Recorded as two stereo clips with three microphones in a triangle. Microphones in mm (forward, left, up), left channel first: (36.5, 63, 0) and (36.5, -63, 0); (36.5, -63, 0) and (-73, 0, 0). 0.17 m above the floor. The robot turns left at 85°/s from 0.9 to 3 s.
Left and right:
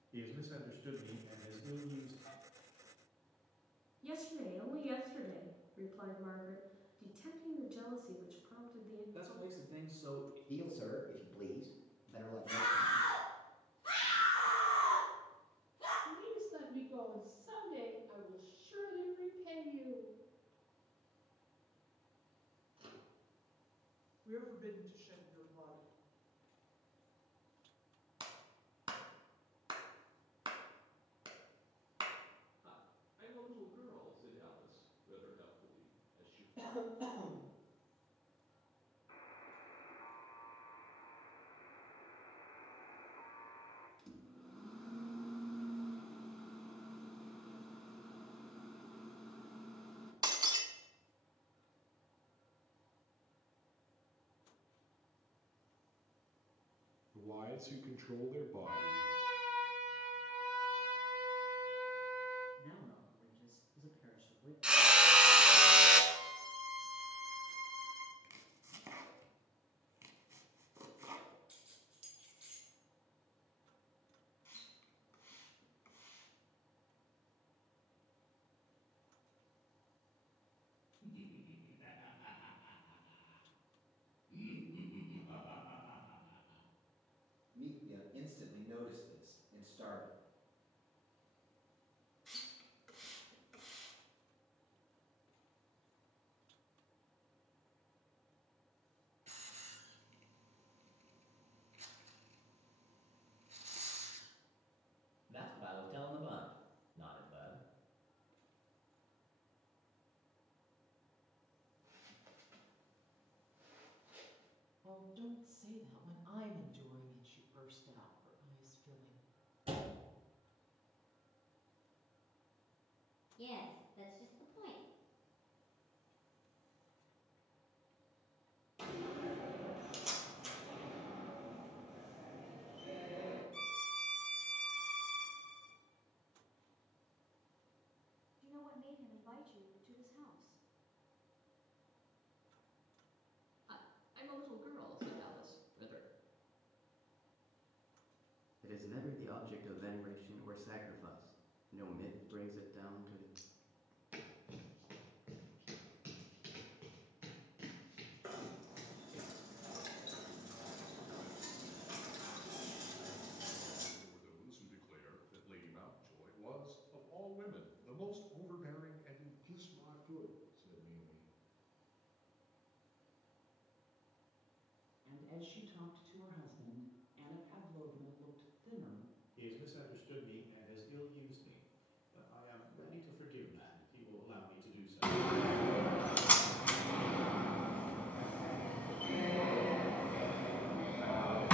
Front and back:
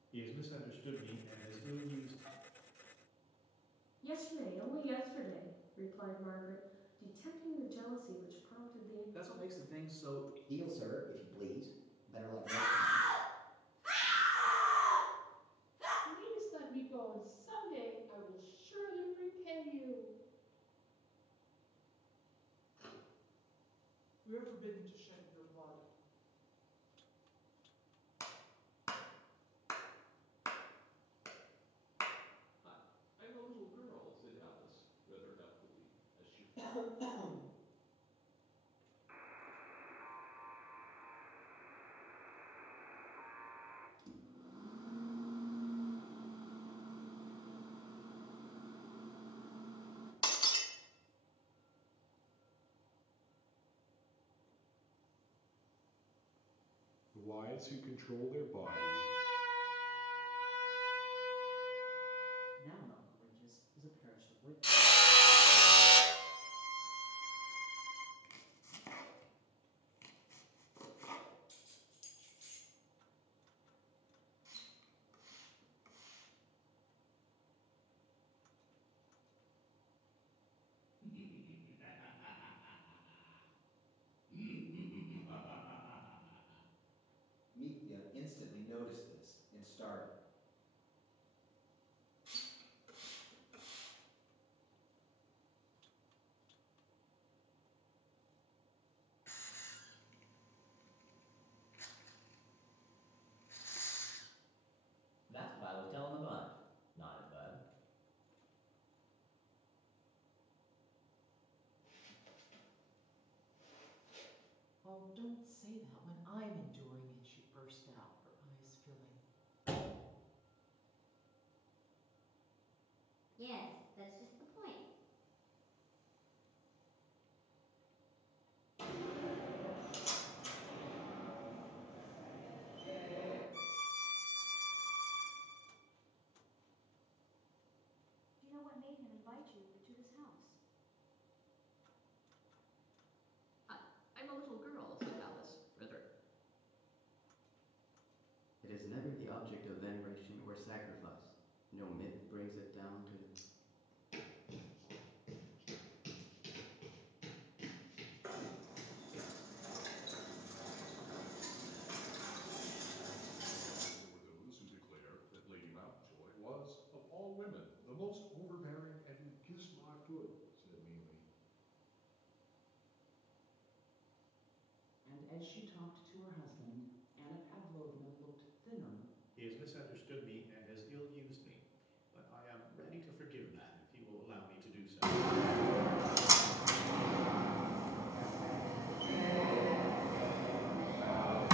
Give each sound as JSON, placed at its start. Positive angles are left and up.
{"t": 0.1, "sound": "a man speaking", "azimuth_deg": -30, "distance_m": 2.0}
{"t": 2.2, "sound": "tapping", "azimuth_deg": 80, "distance_m": 3.5}
{"t": 4.0, "sound": "a woman speaking", "azimuth_deg": -10, "distance_m": 1.4}
{"t": 9.1, "sound": "a man speaking", "azimuth_deg": -120, "distance_m": 2.5}
{"t": 10.5, "sound": "a man speaking", "azimuth_deg": 155, "distance_m": 1.6}
{"t": 12.5, "sound": "a scream", "azimuth_deg": 70, "distance_m": 1.9}
{"t": 16.1, "sound": "a woman speaking", "azimuth_deg": -40, "distance_m": 4.0}
{"t": 22.8, "sound": "a microwave", "azimuth_deg": -105, "distance_m": 1.6}
{"t": 24.2, "sound": "a woman speaking", "azimuth_deg": -30, "distance_m": 2.5}
{"t": 28.2, "sound": "a clap", "azimuth_deg": -80, "distance_m": 1.4}
{"t": 32.6, "sound": "a man speaking", "azimuth_deg": -30, "distance_m": 2.0}
{"t": 36.6, "sound": "a cough", "azimuth_deg": -15, "distance_m": 4.0}
{"t": 39.1, "sound": "a buzzer", "azimuth_deg": 75, "distance_m": 1.1}
{"t": 44.0, "sound": "a microwave", "azimuth_deg": 175, "distance_m": 1.1}
{"t": 50.2, "sound": "breaking glass", "azimuth_deg": -50, "distance_m": 0.6}
{"t": 57.1, "sound": "a man speaking", "azimuth_deg": -60, "distance_m": 1.1}
{"t": 58.6, "sound": "a trumpet", "azimuth_deg": -135, "distance_m": 2.0}
{"t": 62.6, "sound": "a man speaking", "azimuth_deg": 15, "distance_m": 2.0}
{"t": 64.6, "sound": "hammering", "azimuth_deg": -10, "distance_m": 0.8}
{"t": 66.1, "sound": "a violin", "azimuth_deg": -135, "distance_m": 1.3}
{"t": 68.2, "sound": "chopping", "azimuth_deg": -60, "distance_m": 0.6}
{"t": 71.5, "sound": "keys jangling", "azimuth_deg": -10, "distance_m": 3.5}
{"t": 74.5, "sound": "a splash", "azimuth_deg": 135, "distance_m": 1.0}
{"t": 81.0, "sound": "laughter", "azimuth_deg": 40, "distance_m": 4.0}
{"t": 87.5, "sound": "a man speaking", "azimuth_deg": -45, "distance_m": 3.5}
{"t": 92.3, "sound": "a splash", "azimuth_deg": 180, "distance_m": 2.5}
{"t": 99.3, "sound": "a hiss", "azimuth_deg": -100, "distance_m": 0.8}
{"t": 105.3, "sound": "a man speaking", "azimuth_deg": -70, "distance_m": 3.0}
{"t": 111.8, "sound": "footsteps", "azimuth_deg": -25, "distance_m": 2.0}
{"t": 114.8, "sound": "a woman speaking", "azimuth_deg": -120, "distance_m": 1.7}
{"t": 119.7, "sound": "a door slam", "azimuth_deg": -100, "distance_m": 1.8}
{"t": 123.4, "sound": "a woman speaking", "azimuth_deg": 90, "distance_m": 2.5}
{"t": 128.8, "sound": "a door slam", "azimuth_deg": -5, "distance_m": 2.5}
{"t": 133.5, "sound": "a violin", "azimuth_deg": 15, "distance_m": 1.9}
{"t": 138.4, "sound": "a woman speaking", "azimuth_deg": -155, "distance_m": 1.2}
{"t": 143.7, "sound": "a man speaking", "azimuth_deg": -110, "distance_m": 1.5}
{"t": 145.0, "sound": "a snare drum", "azimuth_deg": -135, "distance_m": 2.5}
{"t": 148.6, "sound": "a man speaking", "azimuth_deg": -30, "distance_m": 1.5}
{"t": 153.3, "sound": "footsteps", "azimuth_deg": -5, "distance_m": 1.5}
{"t": 158.2, "sound": "knocking", "azimuth_deg": -145, "distance_m": 2.0}
{"t": 164.0, "sound": "a man speaking", "azimuth_deg": 10, "distance_m": 2.5}
{"t": 169.4, "sound": "a man speaking", "azimuth_deg": -90, "distance_m": 1.7}
{"t": 175.1, "sound": "a woman speaking", "azimuth_deg": -75, "distance_m": 3.0}
{"t": 179.4, "sound": "a man speaking", "azimuth_deg": 60, "distance_m": 3.5}
{"t": 185.0, "sound": "a door slam", "azimuth_deg": 150, "distance_m": 0.8}